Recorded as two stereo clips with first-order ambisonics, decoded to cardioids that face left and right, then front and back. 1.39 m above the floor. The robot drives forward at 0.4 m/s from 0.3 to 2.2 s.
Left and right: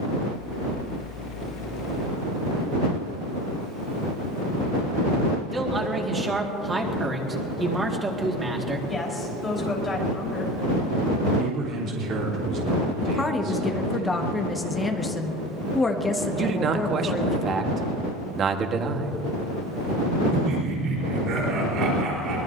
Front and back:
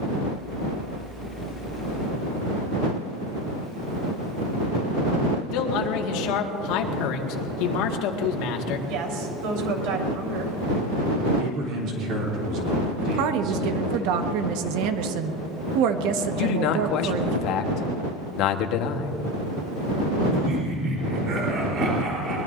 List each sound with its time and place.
5.5 s a man speaking: 15° right, 1.8 m
8.9 s a woman speaking: 170° left, 4 m
11.4 s a man speaking: 135° right, 3 m
13.0 s a woman speaking: 170° left, 1.3 m
16.4 s a man speaking: 30° right, 1.3 m
20.3 s laughter: 130° right, 3.5 m